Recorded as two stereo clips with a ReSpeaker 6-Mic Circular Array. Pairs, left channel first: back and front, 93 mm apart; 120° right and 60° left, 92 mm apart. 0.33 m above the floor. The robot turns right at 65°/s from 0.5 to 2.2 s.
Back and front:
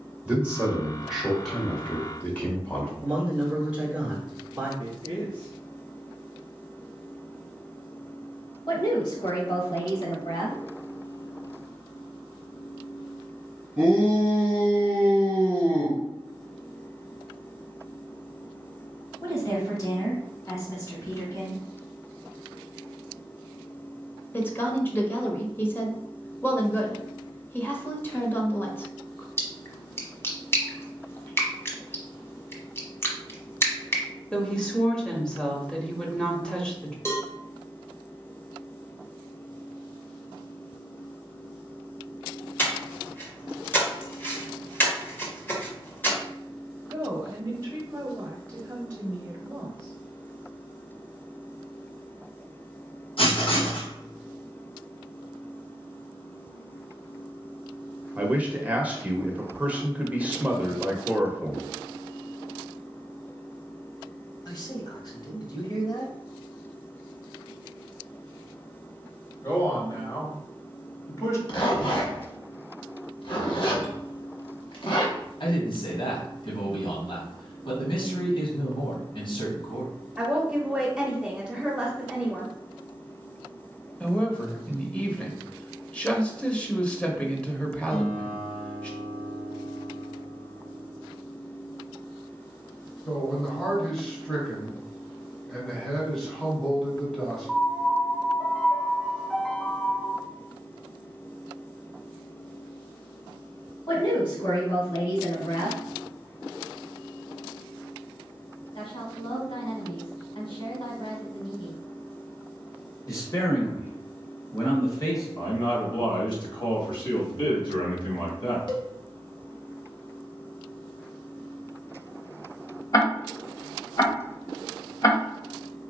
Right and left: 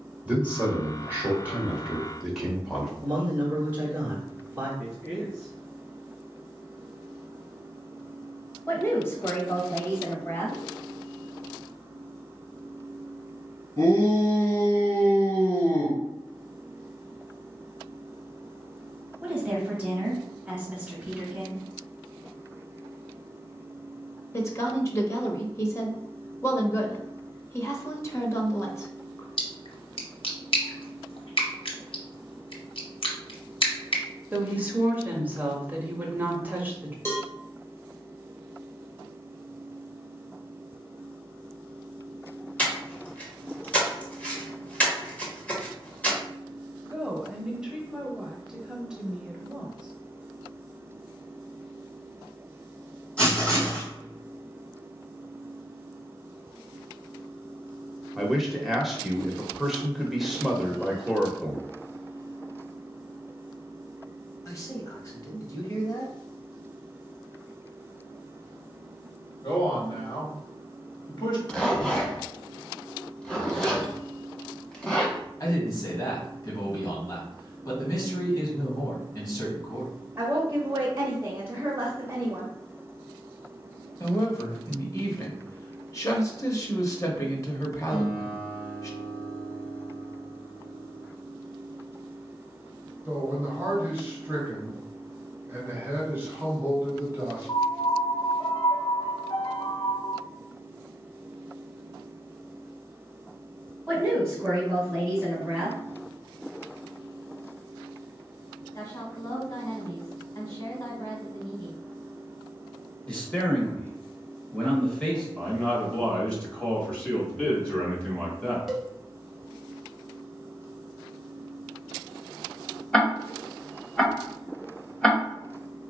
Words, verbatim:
didn't set in a short time after they came upon it. Among the number which I got, five. It is. What news? Queried both ladies in a breath. Ooh. What is there for dinner? Asked Mister Peterkin. It's gone into the gallery, he said. Well and good. He hastily turned on the lights. Though he swore to himself that he would not touch the... Go and entreat my wife to come to me at once. I wish to ask you if a person could be smothered by chloroform. I say, Oxenden, did you hear that? Go on now. Push. I didn't say that, De Beaulion laughed, but the mystery is no more. Insert court. I won't give away anything, and to her less than anyone. However, in the evening, just as she was stepping into her palanquin, she... So when the heart is stricken and the head is humbled in the dust, what news? Queried both ladies in a breath. Thou shalt love thine enemies and share thy bread with the needy. Despairingly, when on the face... I'm not obliged to call for sealed bids or anything like that.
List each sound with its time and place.
0.2 s a man speaking: 35° left, 1.6 m; by 2.9 s 145° left, 1.6 m
3.0 s a man speaking: 60° left, 1.3 m
4.8 s a man speaking: 135° left, 2.0 m
8.7 s a woman speaking: 175° right, 1.3 m
13.8 s a shout: 75° right, 1.7 m
19.2 s a woman speaking: 135° left, 1.9 m
24.3 s a woman speaking: 135° right, 0.9 m
29.4 s a splash: 115° right, 1.0 m
34.3 s a woman speaking: 110° left, 1.1 m
37.0 s a cowbell: 150° right, 1.0 m
42.6 s breathing: 165° right, 1.2 m
46.8 s a woman speaking: 20° right, 1.0 m
53.2 s writing: 160° left, 2.5 m
58.1 s a man speaking: 25° right, 0.8 m
64.5 s a man speaking: 160° right, 1.3 m
69.4 s a man speaking: 135° right, 1.4 m
71.5 s a zipper: 160° left, 1.3 m
75.4 s a man speaking: 170° right, 2 m
80.2 s a woman speaking: 80° left, 0.9 m
84.0 s a woman speaking: 110° right, 0.9 m
87.9 s a guitar: 160° left, 1.9 m
93.0 s a man speaking: 100° left, 1.6 m
97.5 s a piano: 90° right, 0.6 m
103.9 s a woman speaking: 155° left, 2 m
108.8 s a woman speaking: 165° right, 2 m
113.1 s a man speaking: 170° left, 1.1 m
115.4 s a man speaking: 165° left, 2.0 m
118.7 s a cowbell: 150° left, 0.8 m
122.9 s ticking: 165° left, 0.9 m